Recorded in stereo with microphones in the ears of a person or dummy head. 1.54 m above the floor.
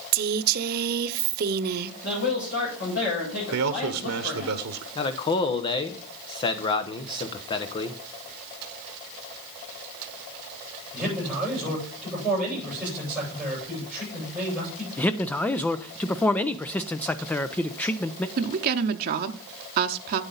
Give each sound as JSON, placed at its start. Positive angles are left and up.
{"t": 0.1, "sound": "a woman speaking", "side_deg": -55, "distance_m": 0.8}
{"t": 2.0, "sound": "a man speaking", "side_deg": 50, "distance_m": 6.0}
{"t": 3.5, "sound": "a man speaking", "side_deg": -80, "distance_m": 1.1}
{"t": 5.0, "sound": "a man speaking", "side_deg": 25, "distance_m": 0.9}
{"t": 10.9, "sound": "a man speaking", "side_deg": 0, "distance_m": 8.5}
{"t": 15.0, "sound": "a man speaking", "side_deg": 10, "distance_m": 0.5}
{"t": 18.4, "sound": "a woman speaking", "side_deg": -50, "distance_m": 0.6}